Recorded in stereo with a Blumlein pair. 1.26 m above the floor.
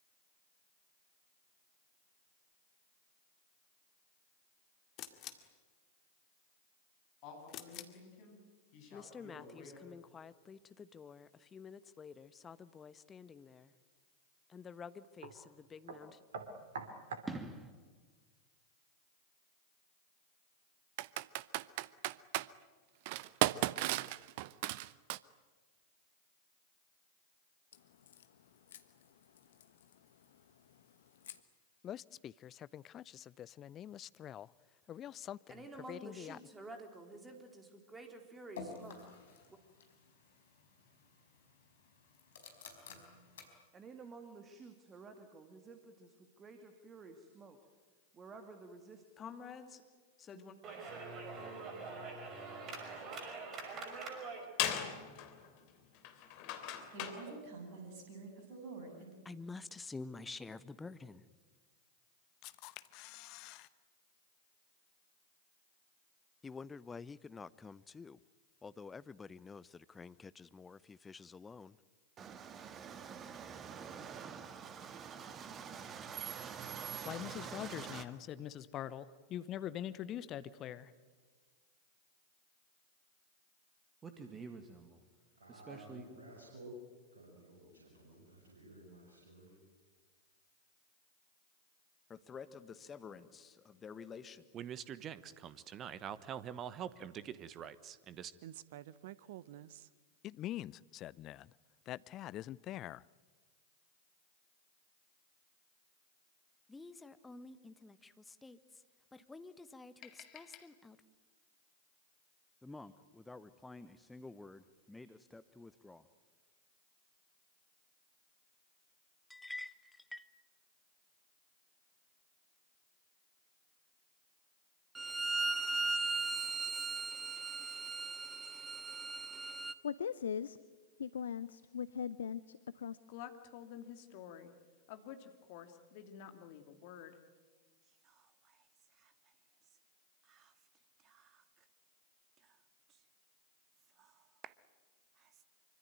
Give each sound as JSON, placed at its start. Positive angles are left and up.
{"t": 5.0, "sound": "a camera shutter", "azimuth_deg": 40, "distance_m": 2.0}
{"t": 7.2, "sound": "a man speaking", "azimuth_deg": 45, "distance_m": 9.5}
{"t": 8.9, "sound": "a woman speaking", "azimuth_deg": 20, "distance_m": 1.1}
{"t": 15.2, "sound": "knocking", "azimuth_deg": -60, "distance_m": 3.0}
{"t": 17.3, "sound": "an explosion", "azimuth_deg": -10, "distance_m": 2.5}
{"t": 21.0, "sound": "typing on a keyboard", "azimuth_deg": -50, "distance_m": 0.7}
{"t": 27.7, "sound": "a crack", "azimuth_deg": 60, "distance_m": 1.4}
{"t": 31.8, "sound": "a man speaking", "azimuth_deg": 30, "distance_m": 0.5}
{"t": 35.5, "sound": "a woman speaking", "azimuth_deg": -15, "distance_m": 4.0}
{"t": 38.6, "sound": "dripping", "azimuth_deg": 60, "distance_m": 4.5}
{"t": 43.7, "sound": "a woman speaking", "azimuth_deg": -25, "distance_m": 2.5}
{"t": 49.2, "sound": "a woman speaking", "azimuth_deg": 25, "distance_m": 2.5}
{"t": 50.6, "sound": "a clap", "azimuth_deg": -30, "distance_m": 5.5}
{"t": 54.6, "sound": "a door slam", "azimuth_deg": 45, "distance_m": 3.0}
{"t": 56.9, "sound": "a woman speaking", "azimuth_deg": -45, "distance_m": 8.5}
{"t": 59.2, "sound": "a woman speaking", "azimuth_deg": 10, "distance_m": 1.1}
{"t": 62.4, "sound": "a camera shutter", "azimuth_deg": 40, "distance_m": 0.9}
{"t": 66.4, "sound": "a man speaking", "azimuth_deg": 15, "distance_m": 0.6}
{"t": 72.2, "sound": "a squeak", "azimuth_deg": -25, "distance_m": 1.6}
{"t": 77.0, "sound": "a man speaking", "azimuth_deg": 30, "distance_m": 1.1}
{"t": 84.0, "sound": "a man speaking", "azimuth_deg": -20, "distance_m": 2.0}
{"t": 85.4, "sound": "a man speaking", "azimuth_deg": -65, "distance_m": 7.5}
{"t": 92.1, "sound": "a man speaking", "azimuth_deg": 20, "distance_m": 1.6}
{"t": 94.5, "sound": "a man speaking", "azimuth_deg": -30, "distance_m": 1.2}
{"t": 98.4, "sound": "a woman speaking", "azimuth_deg": -55, "distance_m": 0.9}
{"t": 100.2, "sound": "a man speaking", "azimuth_deg": 35, "distance_m": 0.5}
{"t": 106.7, "sound": "a woman speaking", "azimuth_deg": 10, "distance_m": 1.3}
{"t": 110.0, "sound": "tapping", "azimuth_deg": 35, "distance_m": 2.0}
{"t": 112.6, "sound": "a man speaking", "azimuth_deg": 5, "distance_m": 0.9}
{"t": 119.3, "sound": "a clink", "azimuth_deg": 5, "distance_m": 0.8}
{"t": 125.0, "sound": "a violin", "azimuth_deg": -15, "distance_m": 1.5}
{"t": 129.8, "sound": "a woman speaking", "azimuth_deg": 70, "distance_m": 0.5}
{"t": 133.1, "sound": "a woman speaking", "azimuth_deg": 50, "distance_m": 2.5}
{"t": 137.8, "sound": "whispering", "azimuth_deg": -30, "distance_m": 2.0}
{"t": 144.4, "sound": "a clap", "azimuth_deg": -30, "distance_m": 0.9}